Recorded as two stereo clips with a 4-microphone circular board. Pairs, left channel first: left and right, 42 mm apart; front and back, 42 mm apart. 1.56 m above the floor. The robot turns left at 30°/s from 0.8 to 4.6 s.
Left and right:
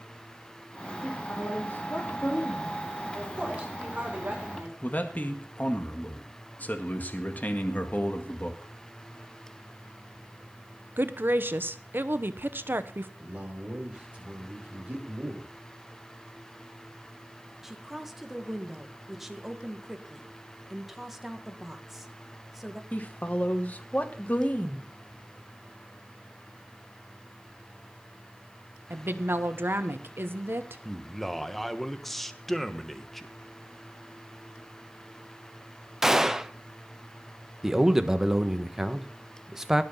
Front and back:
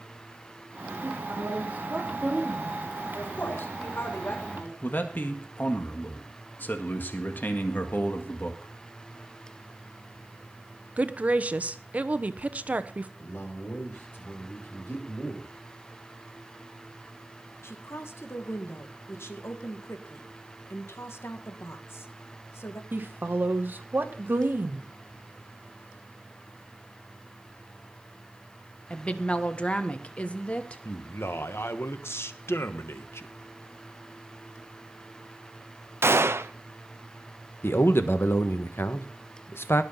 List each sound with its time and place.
1.0 s a woman speaking: 155° left, 3.5 m; by 2.7 s 105° left, 3.5 m
3.1 s a woman speaking: 10° right, 5.5 m; by 4.7 s 50° right, 5.5 m
4.8 s a man speaking: 40° left, 1.7 m
11.0 s a woman speaking: 125° right, 0.9 m
13.2 s a man speaking: 35° right, 5.5 m
17.6 s a woman speaking: 5° right, 1.8 m
22.9 s a woman speaking: 140° left, 1.6 m
28.9 s a woman speaking: 60° right, 1.3 m
30.9 s a man speaking: 5° left, 1.3 m
36.0 s a gunshot: 170° right, 0.7 m
37.6 s a man speaking: 10° right, 1.2 m